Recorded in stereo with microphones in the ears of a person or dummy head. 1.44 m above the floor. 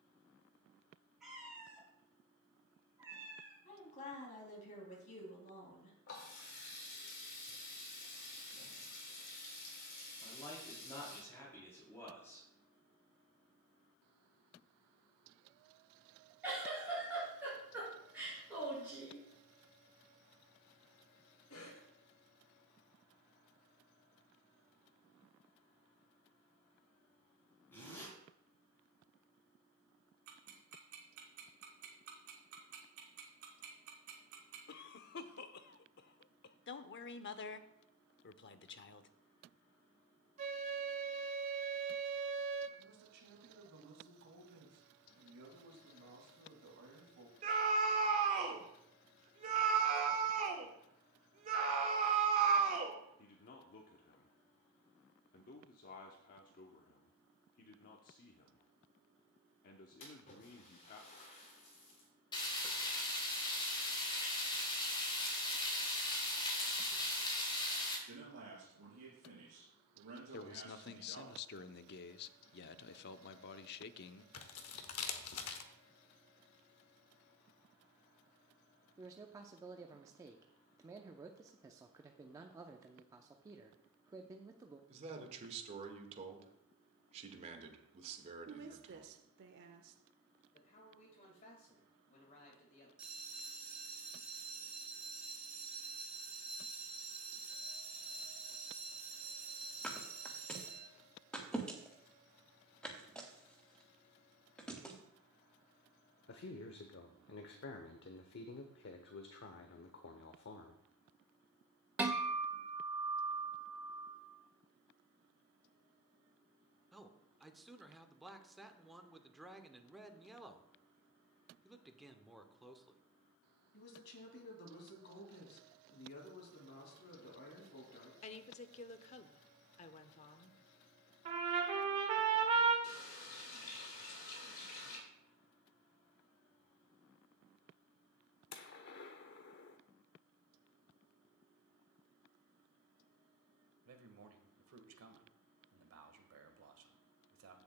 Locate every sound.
1.2 s a cat meowing: centre (ahead or behind), 4.5 m; by 3.5 s 25° right (ahead or behind), 1.9 m
3.6 s a woman speaking: 45° left (ahead or behind), 3 m
6.1 s a running tap: 55° left (ahead or behind), 1.9 m
10.2 s a man speaking: 15° left (ahead or behind), 3 m
16.4 s a giggle: 10° right (ahead or behind), 4.5 m
21.5 s a cough: 80° left, 2.5 m
27.7 s a zipper: 15° left (ahead or behind), 5 m
30.3 s ticking: 65° right (ahead or behind), 1.8 m
34.7 s a cough: 50° left (ahead or behind), 0.7 m
36.7 s a man speaking: 55° left (ahead or behind), 0.6 m
40.4 s a flute: 40° right (ahead or behind), 0.9 m
42.8 s a man speaking: 60° right (ahead or behind), 2 m
47.4 s a scream: 40° right (ahead or behind), 1.6 m
53.2 s a man speaking: 45° left (ahead or behind), 0.7 m
60.0 s a splash: 40° left (ahead or behind), 1.8 m
62.3 s frying: 30° left (ahead or behind), 3.5 m
68.1 s a man speaking: 65° right (ahead or behind), 4 m
70.3 s a man speaking: 60° left (ahead or behind), 0.6 m
74.3 s tearing paper: 85° left, 1.0 m
79.0 s a man speaking: 15° right (ahead or behind), 0.6 m
84.9 s a man speaking: 35° right (ahead or behind), 1.5 m
88.5 s a woman speaking: 60° right (ahead or behind), 1.0 m
90.5 s a man speaking: 45° left (ahead or behind), 1.8 m
93.0 s a bell: 5° right (ahead or behind), 4 m
99.8 s a thud: 10° left (ahead or behind), 1.2 m
106.3 s a man speaking: 60° left (ahead or behind), 0.8 m
112.0 s a guitar: 10° right (ahead or behind), 0.7 m
116.9 s a man speaking: centre (ahead or behind), 0.5 m
123.7 s a man speaking: 60° left (ahead or behind), 2.5 m
128.2 s a woman speaking: 35° left (ahead or behind), 0.6 m
131.2 s a trumpet: 35° right (ahead or behind), 1.5 m
132.8 s a running tap: 55° left (ahead or behind), 3.5 m
138.5 s a gunshot: 55° left (ahead or behind), 0.8 m
143.8 s a man speaking: 75° right (ahead or behind), 1.5 m